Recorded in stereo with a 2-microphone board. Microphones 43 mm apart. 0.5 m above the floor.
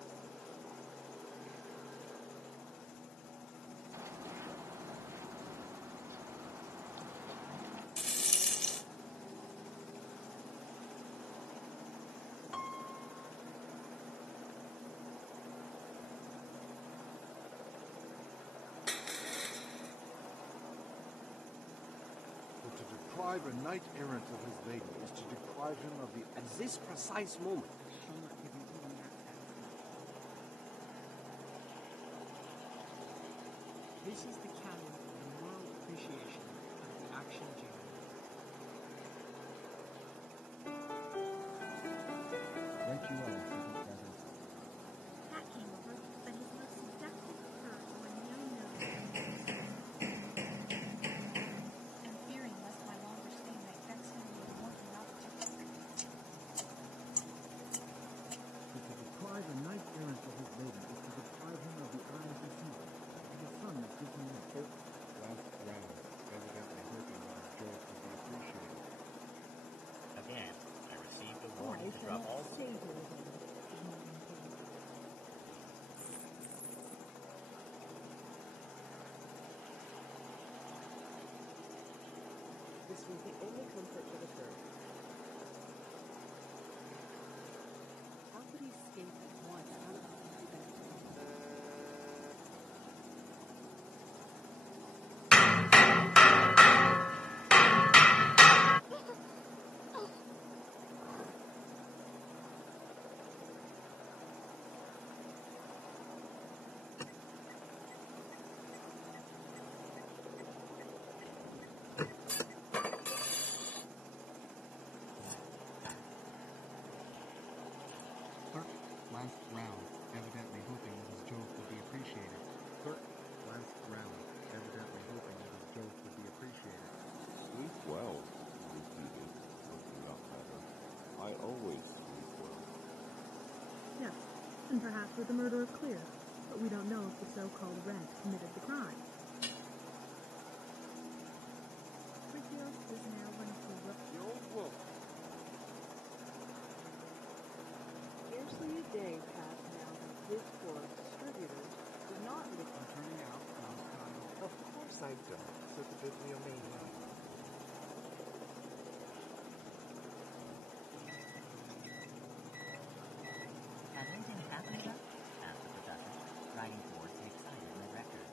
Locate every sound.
3.9 s running footsteps: 85° right; by 7.9 s 55° right (ahead or behind)
8.0 s a rattle: 20° left (ahead or behind)
12.5 s a piano: 15° right (ahead or behind)
18.9 s crushing: 5° right (ahead or behind)
22.6 s a man speaking: 25° right (ahead or behind)
26.4 s a man speaking: 20° right (ahead or behind)
27.8 s a woman speaking: 35° right (ahead or behind)
34.0 s a man speaking: 10° right (ahead or behind)
40.7 s a piano: 45° left (ahead or behind)
42.9 s a man speaking: 25° left (ahead or behind)
45.3 s a woman speaking: 20° right (ahead or behind)
48.7 s hammering: 80° right
52.0 s a woman speaking: 5° right (ahead or behind)
55.4 s dripping: 25° right (ahead or behind)
58.7 s a man speaking: 80° right
64.5 s a man speaking: 45° right (ahead or behind)
70.2 s a man speaking: 55° left (ahead or behind)
71.6 s a woman speaking: 75° left (ahead or behind)
75.9 s a dropped coin: 25° left (ahead or behind)
82.9 s a woman speaking: 10° right (ahead or behind)
88.3 s a woman speaking: 35° right (ahead or behind)
91.2 s a buzzer: 20° right (ahead or behind)
95.3 s hammering: 20° left (ahead or behind)
98.9 s a gasp: 20° left (ahead or behind)
101.0 s writing: 30° right (ahead or behind)
107.0 s an alarm: 75° left (ahead or behind)
112.3 s a clunk: 40° left (ahead or behind)
115.2 s a cupboard door: 40° left (ahead or behind)
118.5 s a man speaking: 5° right (ahead or behind)
122.8 s a man speaking: 65° left (ahead or behind)
127.4 s a man speaking: 60° left (ahead or behind)
134.0 s a woman speaking: 50° right (ahead or behind)
139.4 s dishes clattering: 55° right (ahead or behind)
142.3 s a woman speaking: 80° left
144.0 s a man speaking: 5° left (ahead or behind)
148.3 s a woman speaking: 25° left (ahead or behind)
152.8 s a man speaking: 45° left (ahead or behind)
154.4 s a woman speaking: 55° left (ahead or behind)
160.9 s a microwave: 45° right (ahead or behind)
163.9 s a man speaking: 55° left (ahead or behind)